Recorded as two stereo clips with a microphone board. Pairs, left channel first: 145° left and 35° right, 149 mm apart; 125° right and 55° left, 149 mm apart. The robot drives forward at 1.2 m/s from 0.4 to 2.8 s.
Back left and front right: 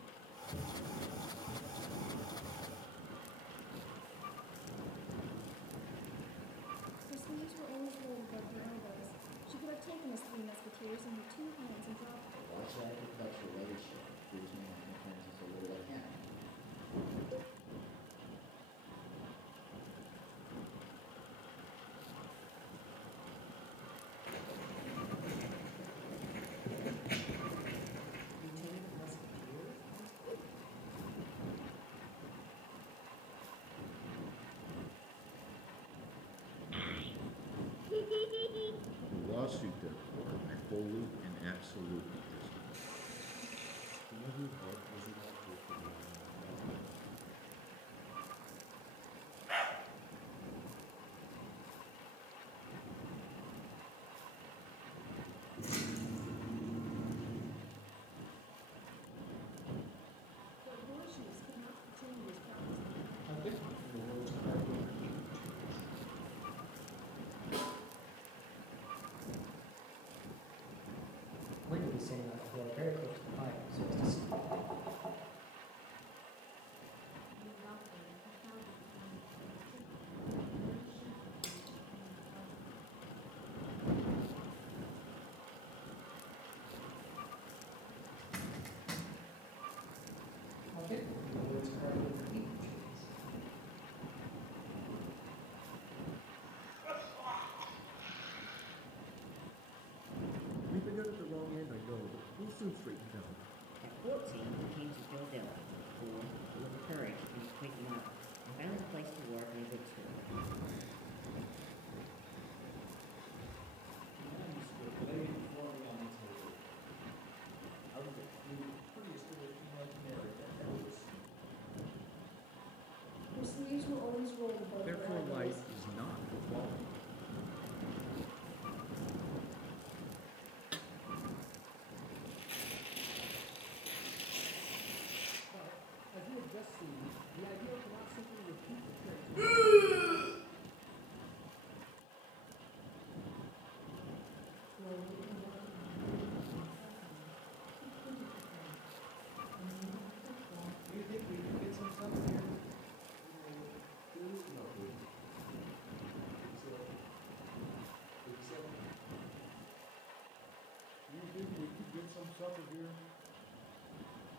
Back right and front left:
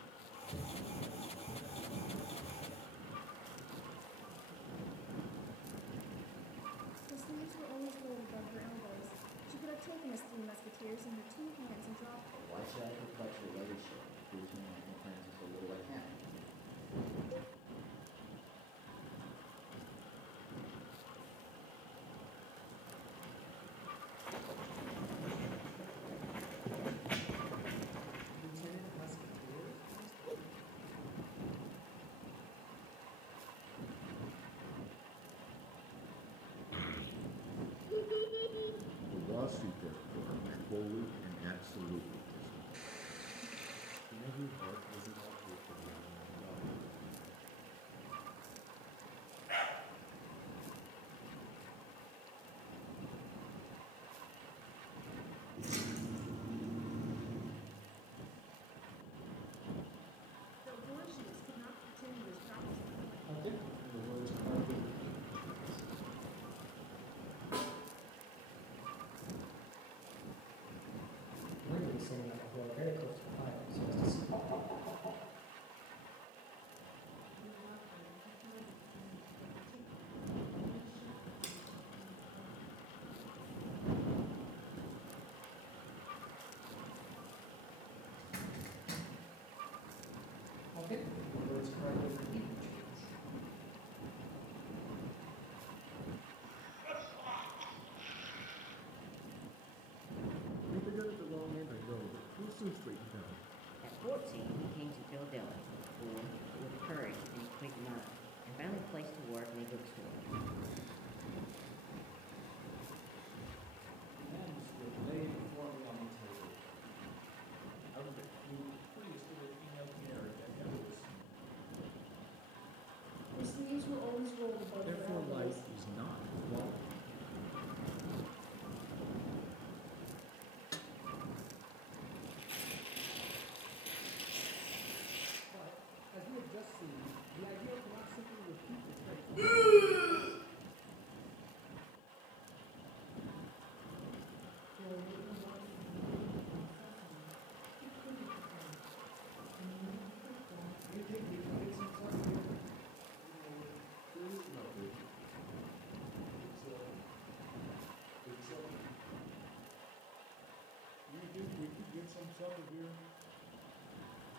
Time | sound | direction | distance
0.5 | a thud | 175° left | 1.3 m
7.1 | a woman speaking | straight behind | 1.2 m
12.3 | a man speaking | 125° left | 4 m
17.3 | a cowbell | 90° right | 0.6 m
24.3 | writing | 155° left | 2 m
28.3 | a woman speaking | 175° left | 2.5 m
30.2 | a whoosh | 145° left | 0.7 m
36.7 | a child speaking | 100° right | 0.6 m
39.1 | a man speaking | 55° left | 1.1 m
42.7 | a running tap | 30° right | 1.3 m
44.1 | a man speaking | 170° left | 1.9 m
49.5 | a dog barking | 125° right | 4 m
55.6 | a splash | 95° left | 3 m
60.6 | a woman speaking | 45° right | 1.8 m
63.3 | a man speaking | 110° left | 2.5 m
67.5 | a snare drum | 125° left | 9 m
71.7 | a man speaking | 120° right | 5.5 m
74.3 | knocking | 130° right | 4.5 m
77.3 | a woman speaking | 45° left | 3.5 m
81.4 | a splash | 160° right | 2 m
88.2 | a zipper | 130° right | 5.5 m
90.7 | a man speaking | 170° right | 8 m
96.4 | a cough | 35° left | 2.5 m
100.7 | a man speaking | 15° left | 1.1 m
103.8 | a man speaking | 40° right | 2.0 m
110.3 | breathing | 120° right | 5 m
114.2 | a man speaking | 125° left | 4 m
117.9 | a man speaking | 145° right | 3 m
123.4 | a woman speaking | 95° left | 4 m
124.8 | a man speaking | 70° left | 1.2 m
130.7 | a snare drum | 100° right | 0.6 m
132.2 | tearing paper | 170° right | 1.4 m
135.5 | a man speaking | 100° left | 1.9 m
139.4 | a scream | 110° right | 4 m
144.8 | a woman speaking | 95° left | 4.5 m
150.9 | a man speaking | 130° right | 3 m
153.2 | a man speaking | 175° left | 4.5 m
161.1 | a man speaking | 70° left | 2.5 m